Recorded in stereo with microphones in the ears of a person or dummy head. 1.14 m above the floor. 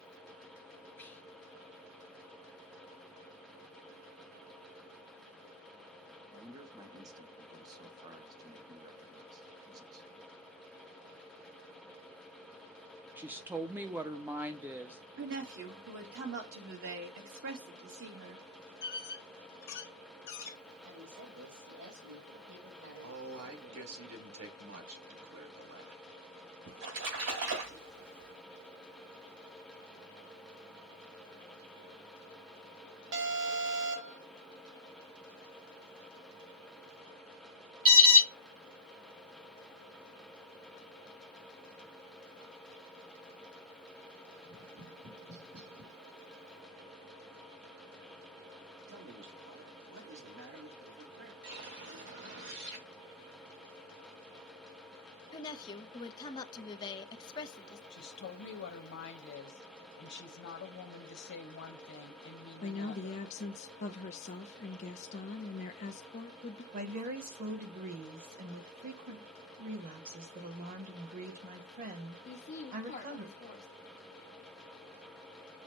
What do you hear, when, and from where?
1.0 s whispering: 10° left (ahead or behind), 0.8 m
6.3 s a man speaking: 20° right (ahead or behind), 0.8 m
13.2 s a woman speaking: 10° right (ahead or behind), 0.5 m
15.2 s a woman speaking: 65° right (ahead or behind), 1.6 m
18.8 s a squeak: 65° left (ahead or behind), 0.9 m
20.8 s a woman speaking: 60° right (ahead or behind), 1.9 m
23.0 s a man speaking: 75° right (ahead or behind), 1.8 m
26.7 s a splash: 60° right (ahead or behind), 2.5 m
33.1 s an alarm: 55° right (ahead or behind), 1.2 m
37.9 s an alarm: 70° right (ahead or behind), 3 m
44.4 s tapping: 85° right, 1.5 m
48.9 s a man speaking: 70° right (ahead or behind), 1.8 m
51.4 s a whoosh: 60° right (ahead or behind), 1.7 m
55.3 s a woman speaking: 20° left (ahead or behind), 0.5 m
57.9 s a woman speaking: 60° left (ahead or behind), 0.8 m
62.6 s a woman speaking: 40° left (ahead or behind), 0.5 m
66.7 s a woman speaking: 45° right (ahead or behind), 1.2 m
72.2 s a woman speaking: 40° left (ahead or behind), 1.3 m